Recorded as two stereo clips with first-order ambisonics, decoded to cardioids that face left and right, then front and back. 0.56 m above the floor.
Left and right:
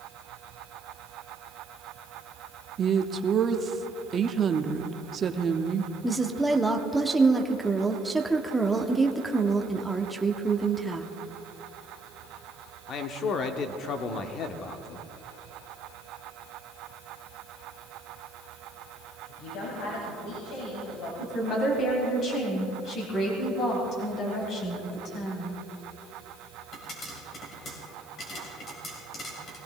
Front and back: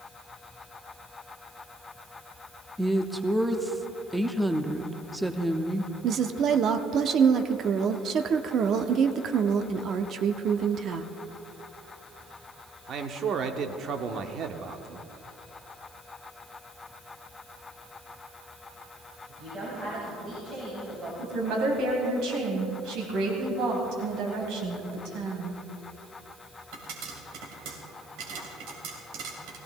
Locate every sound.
2.8 s a woman speaking: 95° right, 0.6 m
6.0 s a woman speaking: 165° right, 0.7 m
12.9 s a man speaking: 130° left, 0.9 m
19.3 s a woman speaking: 110° left, 3.5 m
21.2 s a woman speaking: 145° left, 3.5 m
26.7 s a pop: 155° left, 3 m